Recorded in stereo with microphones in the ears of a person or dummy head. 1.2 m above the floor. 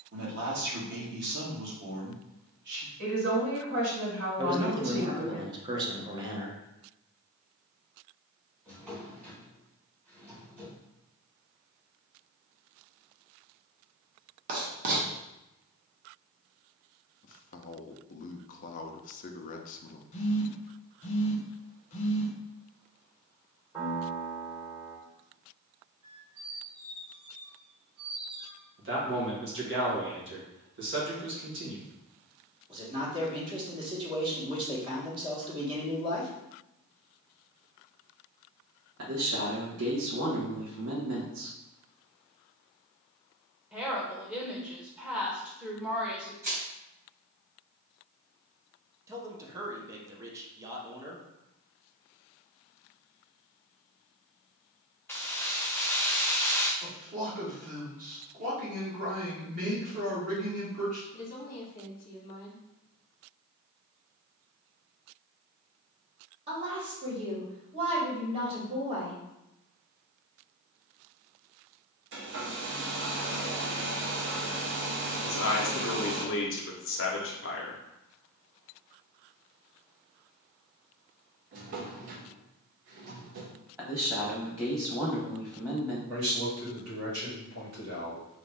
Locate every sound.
0.1 s a man speaking: 60° right (ahead or behind), 1.2 m
3.0 s a woman speaking: 80° right, 1.9 m
4.4 s a man speaking: 25° right (ahead or behind), 0.8 m
8.7 s a drawer: 15° right (ahead or behind), 1.6 m
14.5 s writing: 45° right (ahead or behind), 0.7 m
17.2 s a man speaking: 40° left (ahead or behind), 0.5 m
20.1 s a phone buzzing: 30° left (ahead or behind), 0.9 m
23.7 s a piano: 15° right (ahead or behind), 1.5 m
26.0 s a squeak: 80° right, 0.8 m
28.8 s a man speaking: 60° right (ahead or behind), 1.1 m
32.7 s a man speaking: 30° right (ahead or behind), 1.3 m
39.0 s a man speaking: 80° right, 1.1 m
43.7 s a woman speaking: 5° right (ahead or behind), 0.7 m
46.4 s crushing: 50° right (ahead or behind), 1.7 m
49.1 s a man speaking: 20° right (ahead or behind), 0.7 m
55.1 s keys jangling: 15° left (ahead or behind), 0.6 m
56.8 s a man speaking: 40° right (ahead or behind), 1.2 m
61.1 s a woman speaking: 45° left (ahead or behind), 0.9 m
66.5 s a woman speaking: 35° right (ahead or behind), 1.4 m
72.1 s a hair dryer: 60° right (ahead or behind), 0.6 m
75.2 s a man speaking: 55° left (ahead or behind), 0.7 m
81.5 s a drawer: 50° right (ahead or behind), 0.5 m
83.8 s a man speaking: 15° right (ahead or behind), 0.9 m
86.1 s a man speaking: 80° right, 1.8 m